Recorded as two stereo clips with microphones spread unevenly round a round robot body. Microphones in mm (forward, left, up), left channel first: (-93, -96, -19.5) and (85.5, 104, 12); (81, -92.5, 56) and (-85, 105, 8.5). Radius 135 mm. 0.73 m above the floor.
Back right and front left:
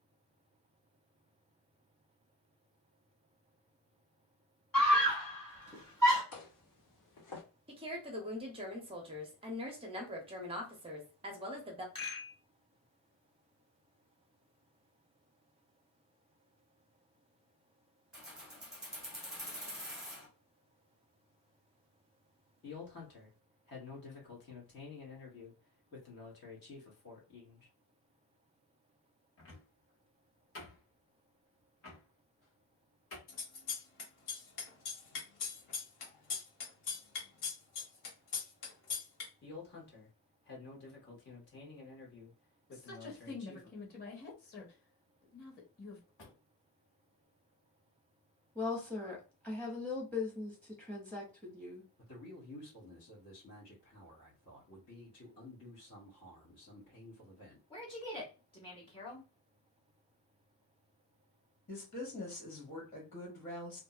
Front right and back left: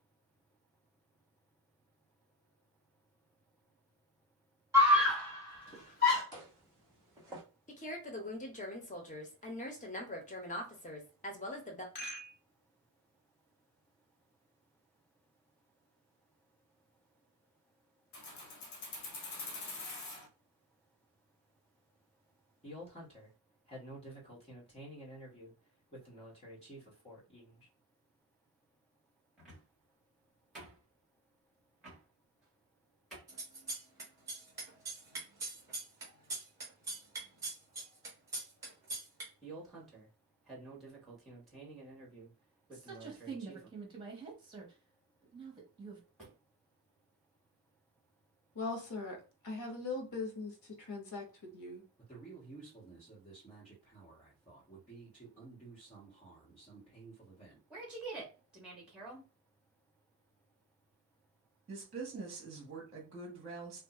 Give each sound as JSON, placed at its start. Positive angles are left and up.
{"t": 4.7, "sound": "a scream", "azimuth_deg": 160, "distance_m": 1.1}
{"t": 6.3, "sound": "footsteps", "azimuth_deg": -120, "distance_m": 2.0}
{"t": 7.7, "sound": "a woman speaking", "azimuth_deg": -10, "distance_m": 0.7}
{"t": 11.9, "sound": "a rattle", "azimuth_deg": -60, "distance_m": 1.2}
{"t": 18.1, "sound": "keys jangling", "azimuth_deg": -45, "distance_m": 0.8}
{"t": 22.6, "sound": "a man speaking", "azimuth_deg": -120, "distance_m": 1.5}
{"t": 29.4, "sound": "a cupboard door", "azimuth_deg": -150, "distance_m": 1.6}
{"t": 33.3, "sound": "scissors", "azimuth_deg": -150, "distance_m": 1.3}
{"t": 39.4, "sound": "a man speaking", "azimuth_deg": -150, "distance_m": 1.5}
{"t": 42.7, "sound": "a woman speaking", "azimuth_deg": -170, "distance_m": 1.3}
{"t": 46.2, "sound": "a drawer", "azimuth_deg": -135, "distance_m": 1.4}
{"t": 48.5, "sound": "a woman speaking", "azimuth_deg": -50, "distance_m": 1.0}
{"t": 52.0, "sound": "a man speaking", "azimuth_deg": -115, "distance_m": 1.5}
{"t": 57.7, "sound": "a woman speaking", "azimuth_deg": -165, "distance_m": 1.0}
{"t": 61.7, "sound": "a woman speaking", "azimuth_deg": 180, "distance_m": 1.2}